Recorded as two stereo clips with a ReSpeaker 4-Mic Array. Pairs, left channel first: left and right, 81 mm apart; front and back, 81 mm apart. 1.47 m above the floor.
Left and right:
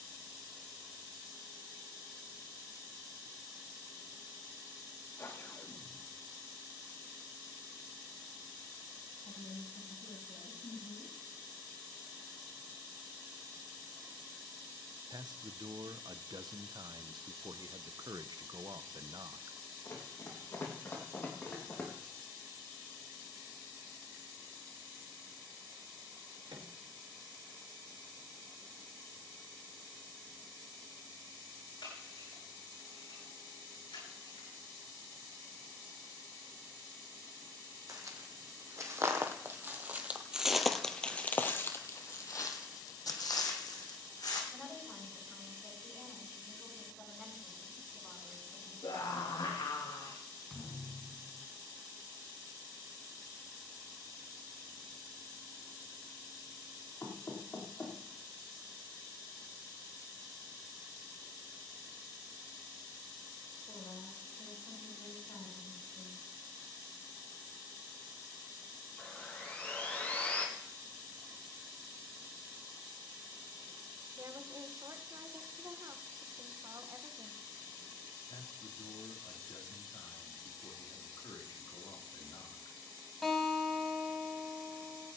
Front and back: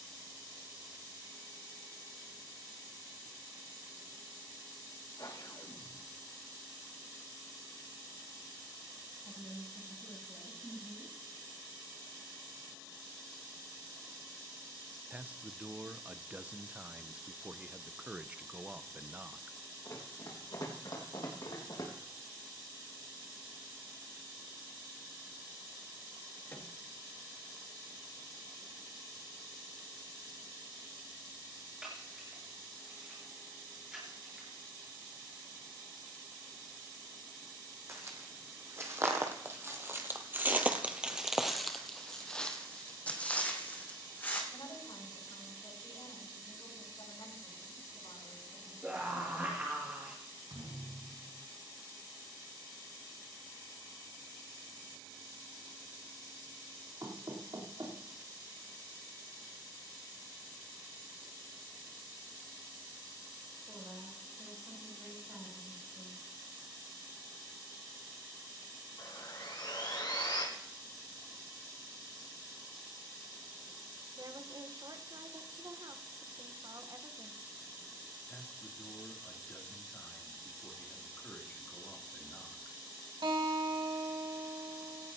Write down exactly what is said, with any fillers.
Passed the door a dozen times before he had the courage to go up and knock. There was a short drive up to the house between tall evergreens. Passed the door a dozen times before he had the courage to go up and knock.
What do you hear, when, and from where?
5.2 s a whoosh: 35° left, 2 m
9.2 s a woman speaking: 80° left, 8.5 m
15.1 s a man speaking: 110° right, 0.6 m
19.9 s running footsteps: 40° left, 4 m; by 21.9 s 25° left, 4 m
26.5 s a microwave: 65° right, 2.5 m
31.8 s a camera shutter: 100° left, 8 m
37.9 s footsteps: 130° right, 3 m; by 44.4 s 65° left, 3.5 m
44.5 s a woman speaking: 10° left, 8.5 m
48.8 s a scream: 110° left, 2.5 m
50.5 s a thud: straight behind, 3 m
57.0 s knocking: 150° left, 3.5 m
63.7 s a woman speaking: 125° left, 6.5 m
69.0 s sawing: 25° left, 3.5 m
74.2 s a woman speaking: 140° right, 1.0 m
78.3 s a man speaking: 65° left, 3 m
83.2 s a guitar: 175° left, 4 m